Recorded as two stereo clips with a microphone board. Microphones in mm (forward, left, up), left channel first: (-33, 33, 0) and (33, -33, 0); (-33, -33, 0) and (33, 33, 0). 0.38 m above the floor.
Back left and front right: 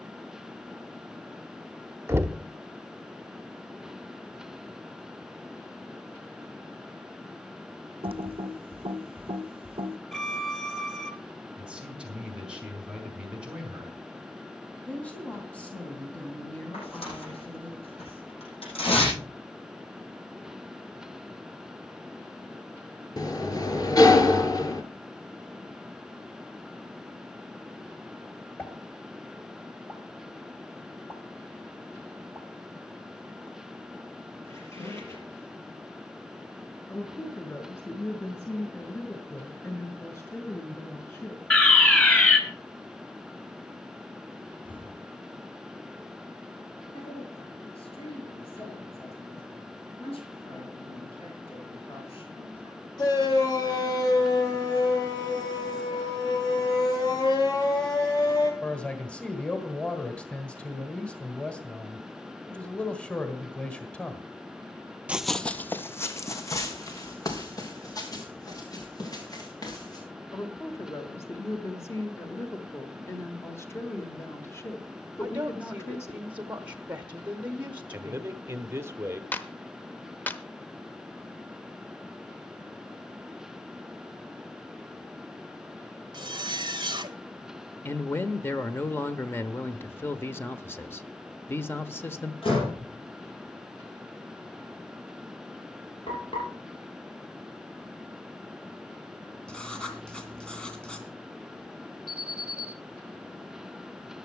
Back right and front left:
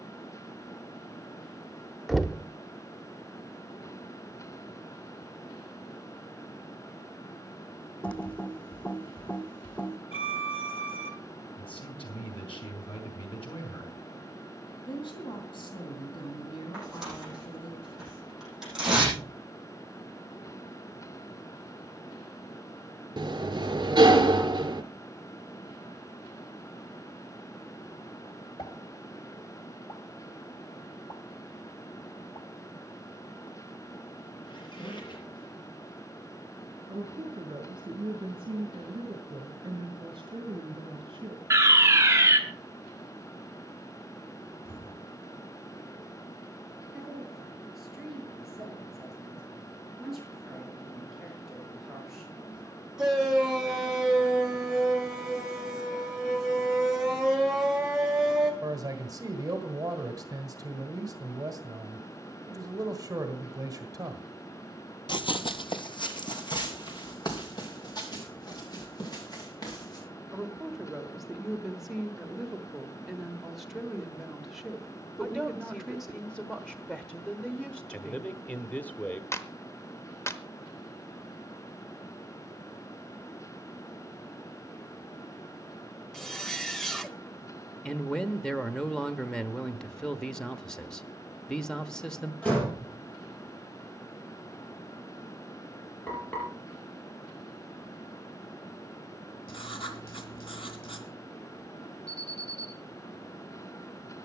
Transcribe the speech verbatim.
She told me that she invited me to join her. Who's not sold in mere isolates? A reporter wrote that you had been seen at Liverpool and in Australia with a last ship. Heather is extremely self-exaggerating, much preferring being kept at the hush and quiet. As far as I can see, the open water extends to an east and west line, which is a little short of the glacier tongue. A reporter wrote that you had been seen at Liverpool in an Australian-bound ship. But I we don't see that things are much better than they used to and be. Living in this way. And when there are no longer men willing to fill these offices, these offices them.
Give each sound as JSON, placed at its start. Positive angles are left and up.
{"t": 2.1, "sound": "knocking", "azimuth_deg": -40, "distance_m": 0.6}
{"t": 8.0, "sound": "typing on a keyboard", "azimuth_deg": -55, "distance_m": 0.6}
{"t": 10.1, "sound": "a violin", "azimuth_deg": -135, "distance_m": 1.6}
{"t": 11.6, "sound": "a man speaking", "azimuth_deg": -125, "distance_m": 4.0}
{"t": 14.9, "sound": "a woman speaking", "azimuth_deg": -150, "distance_m": 2.5}
{"t": 16.7, "sound": "tearing paper", "azimuth_deg": 130, "distance_m": 9.5}
{"t": 23.2, "sound": "a sliding door", "azimuth_deg": 85, "distance_m": 1.4}
{"t": 28.6, "sound": "a pop", "azimuth_deg": -150, "distance_m": 2.0}
{"t": 34.4, "sound": "a squeak", "azimuth_deg": -165, "distance_m": 4.5}
{"t": 36.9, "sound": "a woman speaking", "azimuth_deg": 75, "distance_m": 5.5}
{"t": 41.5, "sound": "a fire alarm", "azimuth_deg": 75, "distance_m": 2.5}
{"t": 44.6, "sound": "an explosion", "azimuth_deg": 110, "distance_m": 3.0}
{"t": 46.9, "sound": "a woman speaking", "azimuth_deg": 135, "distance_m": 7.5}
{"t": 53.0, "sound": "a shout", "azimuth_deg": 125, "distance_m": 2.0}
{"t": 58.6, "sound": "a man speaking", "azimuth_deg": 60, "distance_m": 1.4}
{"t": 65.1, "sound": "running footsteps", "azimuth_deg": -120, "distance_m": 0.6}
{"t": 70.3, "sound": "a woman speaking", "azimuth_deg": 125, "distance_m": 1.5}
{"t": 75.2, "sound": "a woman speaking", "azimuth_deg": -65, "distance_m": 1.0}
{"t": 77.9, "sound": "a man speaking", "azimuth_deg": -80, "distance_m": 0.9}
{"t": 79.3, "sound": "a clap", "azimuth_deg": -170, "distance_m": 0.9}
{"t": 86.1, "sound": "a zipper", "azimuth_deg": -50, "distance_m": 0.8}
{"t": 87.8, "sound": "a man speaking", "azimuth_deg": 155, "distance_m": 0.8}
{"t": 92.4, "sound": "a door slam", "azimuth_deg": 150, "distance_m": 8.0}
{"t": 96.1, "sound": "frying", "azimuth_deg": 155, "distance_m": 6.5}
{"t": 99.5, "sound": "writing", "azimuth_deg": -145, "distance_m": 2.5}
{"t": 102.1, "sound": "an alarm", "azimuth_deg": -140, "distance_m": 6.0}